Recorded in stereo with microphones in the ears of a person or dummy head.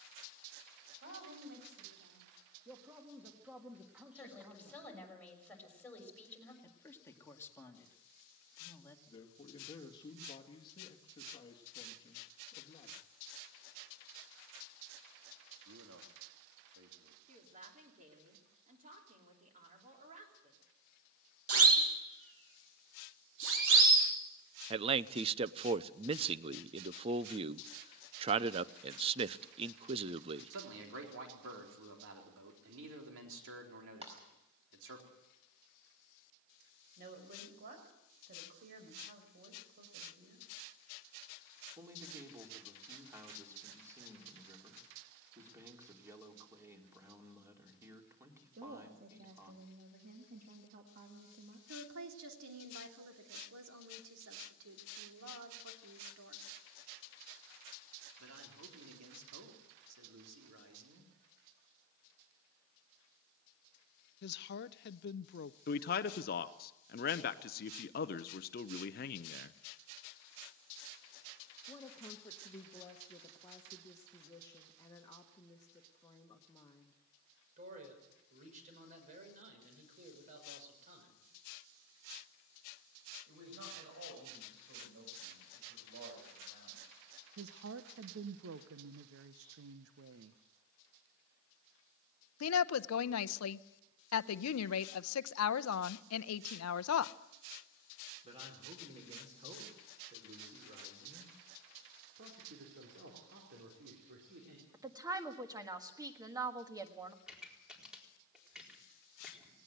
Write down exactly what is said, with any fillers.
Your problems are problems of culture. Certainly Priscilla never made such a silly speech in her... At first they corresponded. Then I'll let... Therefore in their sweet bodies they exercise functions of life. Bruno. She was laughing gaily and talking with the Honorable Erastus. At length he stepped forth mincingly into full view, trotted up and sniffed inquisitively. Suddenly a great white bird flew up out of the boat, and neither of the men stirred nor noticed it. It circled. No, it wouldn't, Gluck, said a clear metallic voice close at his ear. Only the gables of a few houses can be seen from the river, whose banks of yellow clay and brown mud are here twenty-five Joel, feet high. Leaning over him and trying to help pile his remark. To replace Justinian by Philippides was only to substitute the log for his store. But I'm hoping against hope, said Lucy, rising. His heart had been broken. So he tied up his ox and ran back to see if the others were still really hanging there. What a comfort to be blessed with a placid disposition and an optimistic frame of mind. Doria reached him on that very night, and he cleared without loss of time. It was not at all easy to pull the milkman, which was large and round. His heart had been broken in a very strange way. Cleanup was going nicely, at the union rate of six hours on and eighteen hours off. But I'm hoping against hope, said Lucy, rising. Prosecutors themselves often refuse to receive any... At the time of which I now speak, the novelty had worn...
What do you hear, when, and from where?
1.0 s a woman speaking: 55° right (ahead or behind), 8 m
2.6 s a man speaking: 10° right (ahead or behind), 1.8 m
4.2 s a woman speaking: 10° left (ahead or behind), 6 m
6.6 s a man speaking: 15° left (ahead or behind), 2 m
9.1 s a man speaking: 25° left (ahead or behind), 1.8 m
15.6 s a man speaking: 80° right, 2.5 m
17.3 s a woman speaking: 40° right (ahead or behind), 3.5 m
21.5 s a siren: 70° right (ahead or behind), 2 m
24.7 s a man speaking: 30° right (ahead or behind), 0.5 m
30.5 s a man speaking: 75° right (ahead or behind), 4 m
34.0 s breaking glass: 30° right (ahead or behind), 4.5 m
37.0 s a woman speaking: 50° right (ahead or behind), 5 m
41.8 s a man speaking: 15° right (ahead or behind), 3 m
48.5 s a woman speaking: 45° right (ahead or behind), 2 m
51.7 s a woman speaking: 80° right, 3 m
58.2 s a man speaking: 85° right, 4 m
64.2 s a woman speaking: 50° left (ahead or behind), 0.6 m
65.7 s a man speaking: 45° left (ahead or behind), 0.6 m
71.7 s a woman speaking: 15° left (ahead or behind), 1.4 m
77.6 s a man speaking: 40° right (ahead or behind), 6 m
83.3 s a man speaking: 65° right (ahead or behind), 6.5 m
87.4 s a woman speaking: 70° right (ahead or behind), 1.0 m
92.4 s a woman speaking: 85° left, 0.7 m
98.2 s a man speaking: 35° right (ahead or behind), 3.5 m
102.2 s a man speaking: 60° right (ahead or behind), 4 m
104.7 s a woman speaking: 20° right (ahead or behind), 1.6 m
107.2 s a pop: 5° right (ahead or behind), 4 m